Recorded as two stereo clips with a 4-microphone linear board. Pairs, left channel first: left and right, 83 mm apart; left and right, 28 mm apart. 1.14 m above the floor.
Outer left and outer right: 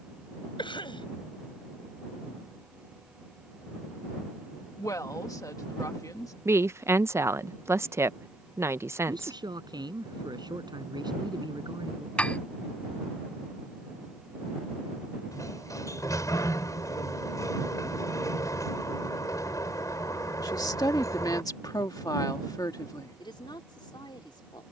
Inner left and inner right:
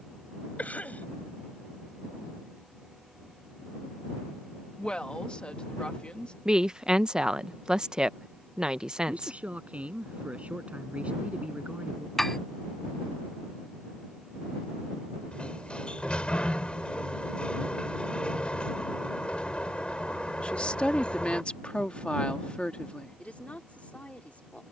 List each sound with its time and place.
0.6 s a cough: 85° left
4.8 s a woman speaking: 45° left (ahead or behind)
6.5 s a woman speaking: 30° right (ahead or behind)
9.1 s a man speaking: 60° right (ahead or behind)
12.2 s a piano: 15° left (ahead or behind)
15.3 s a sliding door: 45° left (ahead or behind)
20.4 s a woman speaking: 50° left (ahead or behind)
23.2 s a woman speaking: 65° left (ahead or behind)